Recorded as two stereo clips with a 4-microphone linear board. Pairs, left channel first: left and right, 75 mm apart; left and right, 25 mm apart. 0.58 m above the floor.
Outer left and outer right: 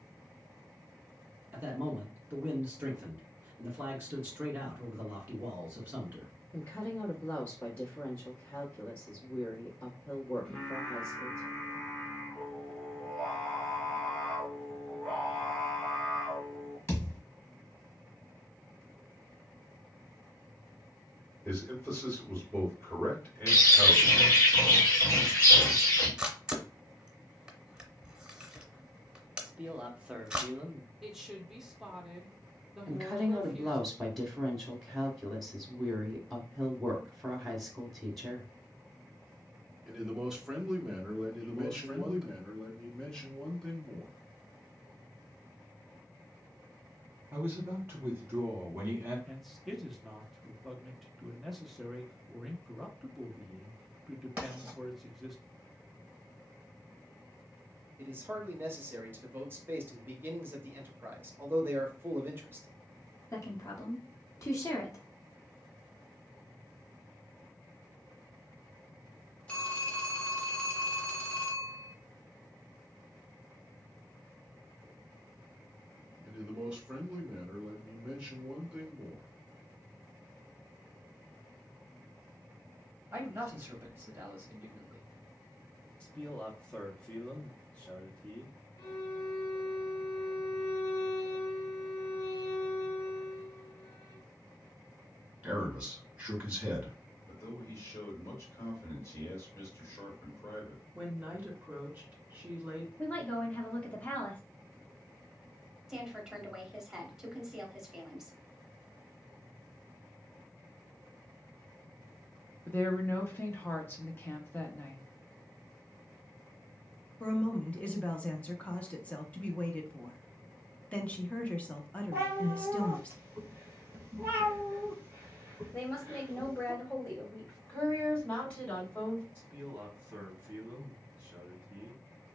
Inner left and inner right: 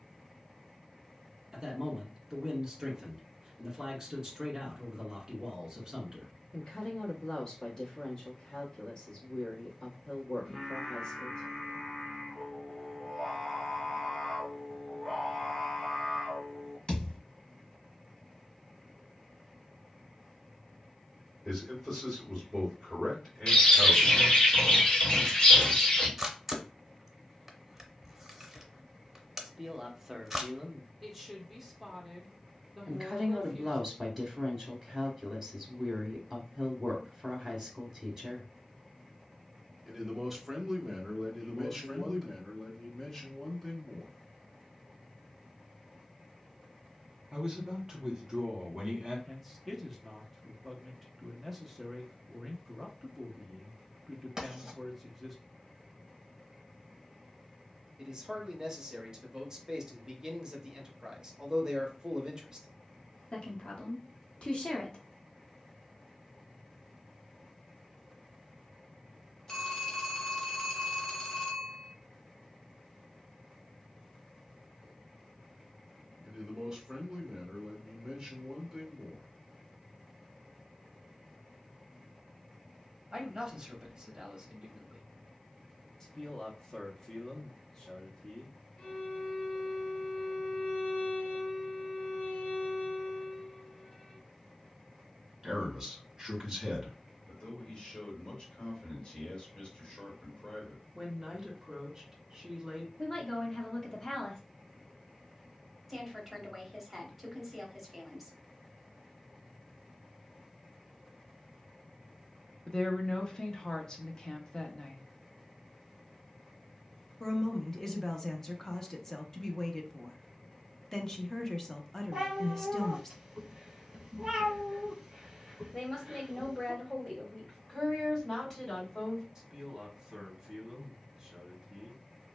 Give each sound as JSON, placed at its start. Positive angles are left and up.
{"t": 1.5, "sound": "a man speaking", "side_deg": -25, "distance_m": 1.6}
{"t": 6.5, "sound": "a woman speaking", "side_deg": 30, "distance_m": 1.0}
{"t": 10.4, "sound": "singing", "side_deg": 10, "distance_m": 0.9}
{"t": 16.9, "sound": "a thud", "side_deg": 35, "distance_m": 1.4}
{"t": 21.4, "sound": "a man speaking", "side_deg": 10, "distance_m": 2.0}
{"t": 23.5, "sound": "a bird", "side_deg": 40, "distance_m": 1.3}
{"t": 26.2, "sound": "a camera shutter", "side_deg": -15, "distance_m": 0.7}
{"t": 29.4, "sound": "a man speaking", "side_deg": -15, "distance_m": 0.7}
{"t": 31.0, "sound": "a woman speaking", "side_deg": -5, "distance_m": 0.8}
{"t": 32.9, "sound": "a woman speaking", "side_deg": -5, "distance_m": 0.9}
{"t": 39.9, "sound": "a man speaking", "side_deg": -10, "distance_m": 0.8}
{"t": 41.3, "sound": "a man speaking", "side_deg": 10, "distance_m": 0.8}
{"t": 47.3, "sound": "a man speaking", "side_deg": -30, "distance_m": 1.2}
{"t": 49.3, "sound": "a man speaking", "side_deg": 0, "distance_m": 0.6}
{"t": 54.4, "sound": "writing", "side_deg": -25, "distance_m": 1.4}
{"t": 58.0, "sound": "a man speaking", "side_deg": -30, "distance_m": 0.7}
{"t": 63.3, "sound": "a woman speaking", "side_deg": 45, "distance_m": 0.9}
{"t": 69.5, "sound": "a phone ringing", "side_deg": 15, "distance_m": 0.9}
{"t": 76.2, "sound": "a man speaking", "side_deg": -15, "distance_m": 0.8}
{"t": 83.1, "sound": "a man speaking", "side_deg": -30, "distance_m": 1.0}
{"t": 86.0, "sound": "a man speaking", "side_deg": 15, "distance_m": 0.6}
{"t": 88.8, "sound": "a violin", "side_deg": 55, "distance_m": 1.1}
{"t": 95.4, "sound": "a man speaking", "side_deg": -20, "distance_m": 1.7}
{"t": 97.3, "sound": "a man speaking", "side_deg": 40, "distance_m": 1.3}
{"t": 101.0, "sound": "a woman speaking", "side_deg": -25, "distance_m": 1.3}
{"t": 103.0, "sound": "a woman speaking", "side_deg": 20, "distance_m": 0.7}
{"t": 105.9, "sound": "a woman speaking", "side_deg": -10, "distance_m": 0.8}
{"t": 112.7, "sound": "a woman speaking", "side_deg": 30, "distance_m": 0.7}
{"t": 117.2, "sound": "a woman speaking", "side_deg": 20, "distance_m": 0.6}
{"t": 122.1, "sound": "a cat meowing", "side_deg": -30, "distance_m": 1.2}
{"t": 125.7, "sound": "a woman speaking", "side_deg": 30, "distance_m": 1.5}
{"t": 127.7, "sound": "a woman speaking", "side_deg": 15, "distance_m": 2.5}
{"t": 129.3, "sound": "a man speaking", "side_deg": -25, "distance_m": 1.4}